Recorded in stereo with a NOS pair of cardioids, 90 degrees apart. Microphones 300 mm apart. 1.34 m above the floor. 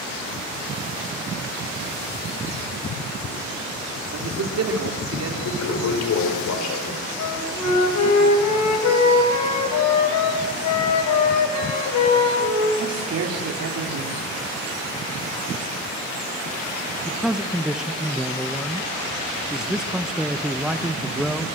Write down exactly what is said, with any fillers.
The present condition in Gamble one is this prosperity likely to grow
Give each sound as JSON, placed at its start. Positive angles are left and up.
{"t": 4.1, "sound": "a man speaking", "azimuth_deg": -60, "distance_m": 4.5}
{"t": 5.5, "sound": "a toilet flushing", "azimuth_deg": 65, "distance_m": 5.0}
{"t": 7.2, "sound": "a flute", "azimuth_deg": 65, "distance_m": 5.5}
{"t": 12.8, "sound": "a woman speaking", "azimuth_deg": -55, "distance_m": 4.5}
{"t": 17.1, "sound": "a man speaking", "azimuth_deg": 0, "distance_m": 1.2}